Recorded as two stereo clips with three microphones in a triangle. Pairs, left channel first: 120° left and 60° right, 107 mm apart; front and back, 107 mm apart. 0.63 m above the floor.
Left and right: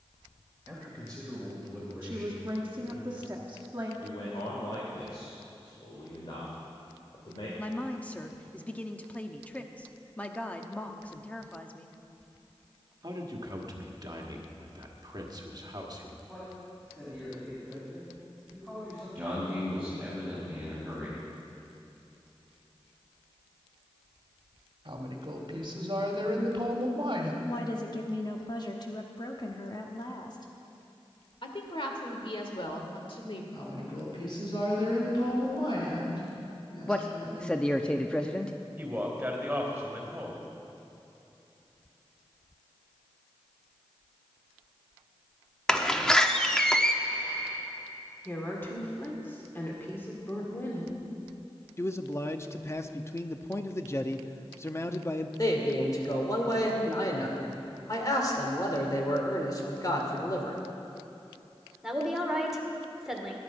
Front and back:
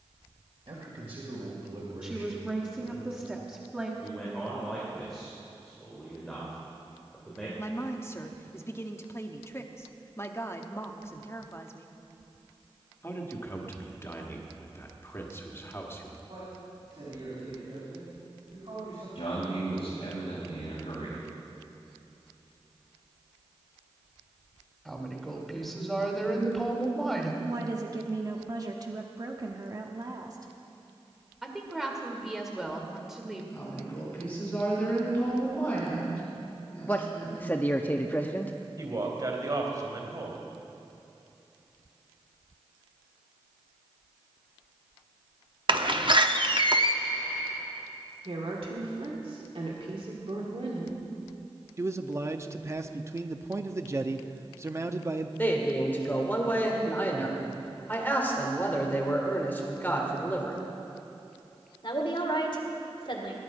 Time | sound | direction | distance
0.7 | a man speaking | 160° right | 2 m
2.0 | a woman speaking | 110° right | 1.4 m
4.0 | a man speaking | 85° left | 3 m
7.6 | a woman speaking | 50° left | 0.9 m
13.0 | a man speaking | 50° right | 1.5 m
16.3 | a man speaking | 165° right | 4 m
19.1 | a man speaking | 20° left | 3 m
24.9 | a woman speaking | 95° right | 1.5 m
27.4 | a woman speaking | 145° left | 0.9 m
31.4 | a woman speaking | 95° left | 1.7 m
33.5 | a woman speaking | 75° left | 5 m
36.9 | a man speaking | 50° left | 0.5 m
38.8 | a man speaking | 140° right | 2.5 m
45.7 | a door slam | 160° right | 0.7 m
48.2 | a woman speaking | 175° right | 1.8 m
51.8 | a man speaking | 150° left | 0.6 m
55.4 | a man speaking | 70° left | 1.9 m
61.8 | a woman speaking | 25° left | 1.9 m